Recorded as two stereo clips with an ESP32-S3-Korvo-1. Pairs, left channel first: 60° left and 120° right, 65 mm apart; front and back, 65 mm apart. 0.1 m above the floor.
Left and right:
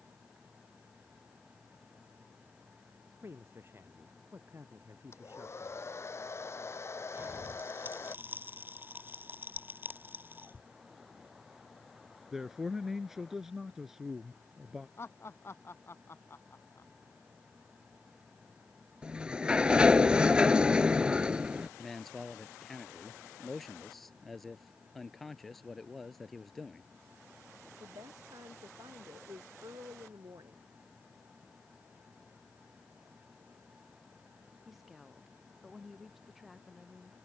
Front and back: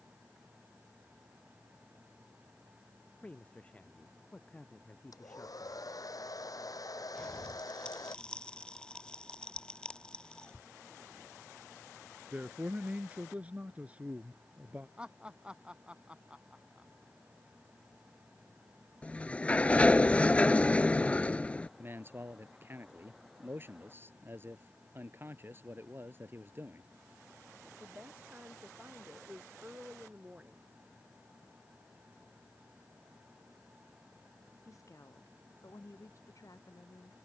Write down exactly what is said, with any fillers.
Wait, Mister Shandy, what planet have you to show for? Therefore an angel does not assume about... The man swallowed it mechanically, motionless, as if unconscious what it was that he was doing. The best time to find it is early in the morning. He scowled, but when he reached the track on the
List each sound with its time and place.
3.2 s a man speaking: 70° right
5.1 s a hair dryer: 15° left
7.2 s a pop: 75° right
12.3 s a man speaking: 165° left
15.0 s laughter: 105° left
19.0 s a sliding door: 55° right
21.8 s a man speaking: 145° left
27.8 s a woman speaking: 110° right
34.6 s a woman speaking: 35° right